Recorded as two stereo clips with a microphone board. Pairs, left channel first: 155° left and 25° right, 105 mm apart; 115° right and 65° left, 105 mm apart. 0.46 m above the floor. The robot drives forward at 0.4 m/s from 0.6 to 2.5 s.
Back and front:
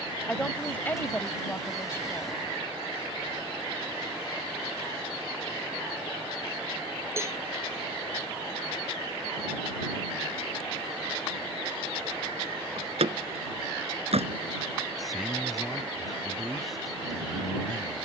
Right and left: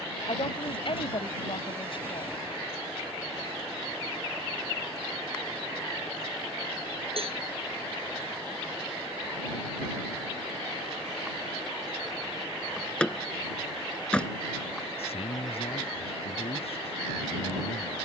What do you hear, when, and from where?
0.3 s a woman speaking: 130° right; by 2.4 s 140° right
7.2 s a cowbell: 40° left
12.8 s a door slam: 30° right
15.0 s a man speaking: 110° right